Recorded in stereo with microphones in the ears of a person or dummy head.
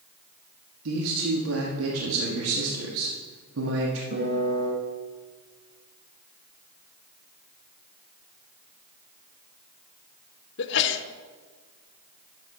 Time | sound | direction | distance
0.8 | a man speaking | 85° right | 1.8 m
4.1 | a piano | 60° right (ahead or behind) | 4 m
10.6 | a sneeze | 55° left (ahead or behind) | 0.9 m